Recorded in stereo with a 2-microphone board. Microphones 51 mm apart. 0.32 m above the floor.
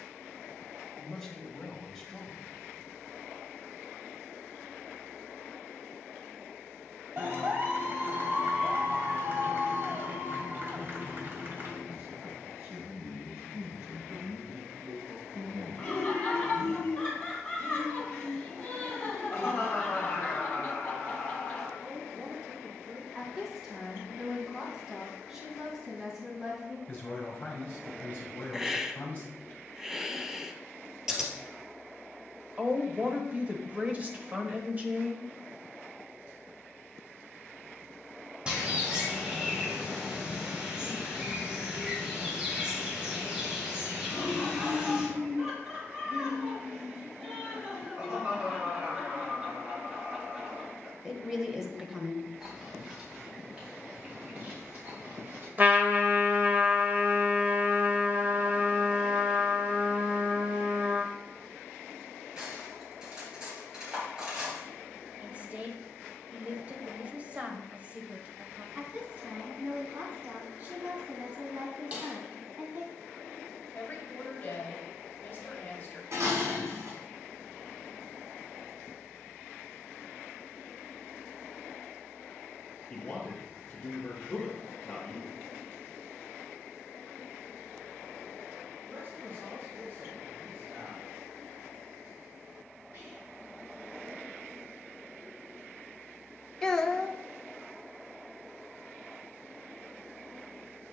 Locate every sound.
1.0 s a man speaking: 10° left (ahead or behind), 1.4 m
7.2 s a clap: 45° right (ahead or behind), 1.5 m
11.9 s a man speaking: 40° right (ahead or behind), 3.5 m
15.8 s laughter: 20° left (ahead or behind), 3 m
21.8 s a woman speaking: 55° right (ahead or behind), 3 m
23.1 s a woman speaking: 10° right (ahead or behind), 2.5 m
26.9 s a man speaking: 25° left (ahead or behind), 1.8 m
28.5 s a hiss: 10° right (ahead or behind), 0.7 m
31.1 s scissors: 10° right (ahead or behind), 1.5 m
32.6 s a woman speaking: 30° right (ahead or behind), 1.0 m
38.5 s a bird: 20° right (ahead or behind), 2.0 m
44.1 s laughter: 20° right (ahead or behind), 3 m
51.0 s a woman speaking: 10° right (ahead or behind), 1.1 m
52.4 s footsteps: 5° right (ahead or behind), 3 m; by 55.5 s 45° right (ahead or behind), 3.5 m
55.6 s a trumpet: 35° right (ahead or behind), 0.9 m
62.4 s cutlery clinking: 20° right (ahead or behind), 3.5 m
65.2 s a woman speaking: 30° right (ahead or behind), 1.1 m
68.8 s a woman speaking: 30° right (ahead or behind), 2.5 m
71.9 s a snare drum: 25° right (ahead or behind), 2 m
73.7 s a woman speaking: 35° left (ahead or behind), 2 m
76.1 s dishes clattering: 65° right (ahead or behind), 2.5 m
82.9 s a man speaking: 15° left (ahead or behind), 2 m
88.8 s a man speaking: 45° right (ahead or behind), 1.6 m
92.9 s whispering: 45° right (ahead or behind), 3 m
96.6 s a child speaking: 15° left (ahead or behind), 0.5 m